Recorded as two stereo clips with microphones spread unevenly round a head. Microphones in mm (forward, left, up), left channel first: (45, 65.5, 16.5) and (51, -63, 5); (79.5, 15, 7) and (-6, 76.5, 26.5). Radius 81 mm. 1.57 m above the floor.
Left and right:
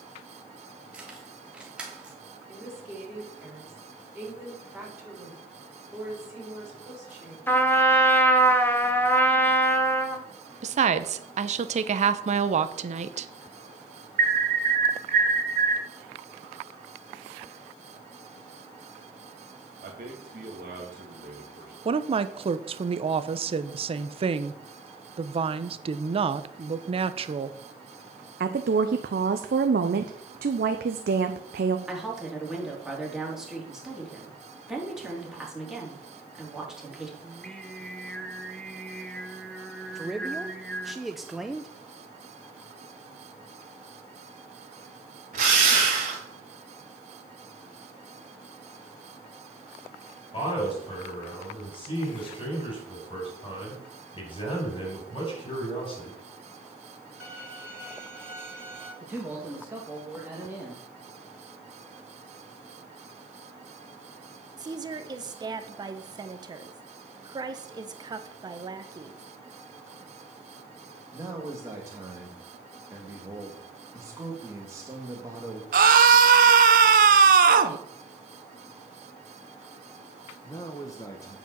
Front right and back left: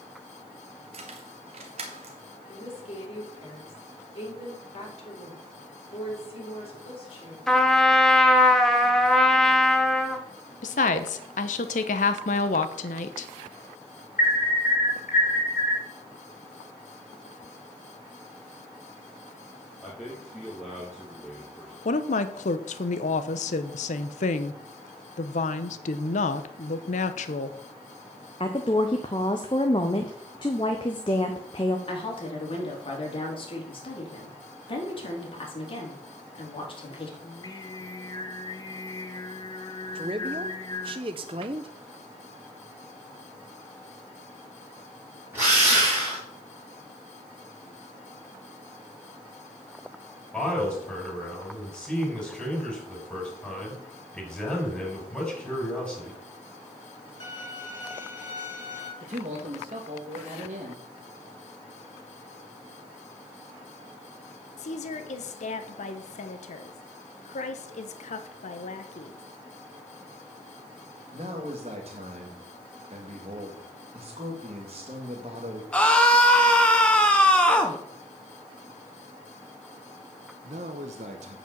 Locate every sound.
0.9 s keys jangling: 175° right, 1.4 m
2.5 s a woman speaking: 5° right, 4.5 m
7.5 s a trumpet: 70° left, 1.2 m
10.6 s a woman speaking: 55° right, 0.9 m
14.2 s an alarm: 70° right, 2.5 m
19.8 s a man speaking: 130° right, 1.9 m
21.9 s a woman speaking: 45° right, 0.8 m
28.4 s a woman speaking: 100° right, 0.7 m
31.9 s a woman speaking: straight ahead, 4 m
37.2 s singing: 15° left, 1.7 m
40.0 s a man speaking: straight behind, 0.6 m
45.3 s a drill: 140° right, 3 m
50.3 s a man speaking: 45° left, 5.5 m
57.2 s a violin: 10° left, 5 m
59.0 s a man speaking: 165° right, 2 m
64.6 s a woman speaking: 30° right, 1.0 m
71.1 s a man speaking: 160° right, 2 m
75.7 s a scream: 120° right, 1.0 m
80.4 s a man speaking: 160° left, 1.0 m